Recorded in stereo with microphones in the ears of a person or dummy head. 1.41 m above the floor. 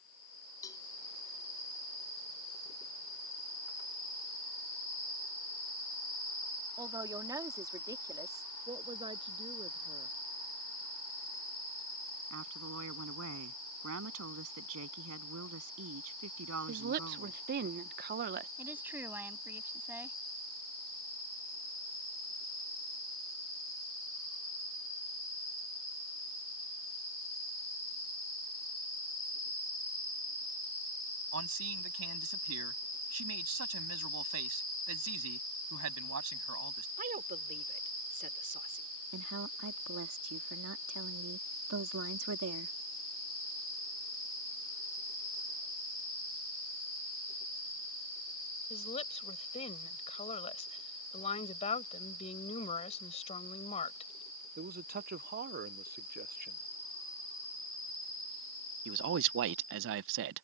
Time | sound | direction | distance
0.6 | a cowbell | 15° left (ahead or behind) | ?
6.8 | a man speaking | 15° right (ahead or behind) | ?
8.7 | a woman speaking | 20° right (ahead or behind) | ?
12.3 | a woman speaking | 85° right | ?
16.7 | a woman speaking | 45° right (ahead or behind) | ?
18.6 | a woman speaking | 5° right (ahead or behind) | ?
31.3 | a man speaking | 85° right | ?
37.0 | a woman speaking | 40° right (ahead or behind) | ?
39.1 | a woman speaking | 75° right (ahead or behind) | ?
48.7 | a woman speaking | 35° left (ahead or behind) | ?
54.6 | a man speaking | 45° right (ahead or behind) | ?
58.9 | a man speaking | 60° right (ahead or behind) | ?